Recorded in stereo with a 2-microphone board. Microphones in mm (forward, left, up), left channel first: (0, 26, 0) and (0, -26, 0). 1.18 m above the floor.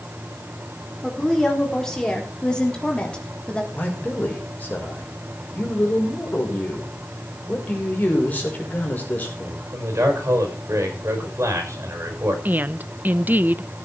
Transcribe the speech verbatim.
or Gouliel Laboursière, who is in torment for the... Why, Billy, said I, you little mortal you. What do you use such a gun as this for? From the dark hull of the brig broke a flash and a report. And, indeed,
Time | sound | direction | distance
1.0 | a woman speaking | 10° left (ahead or behind) | 4 m
3.7 | a man speaking | 35° left (ahead or behind) | 5 m
9.7 | a man speaking | 85° right | 6 m
12.4 | a woman speaking | 40° right (ahead or behind) | 0.6 m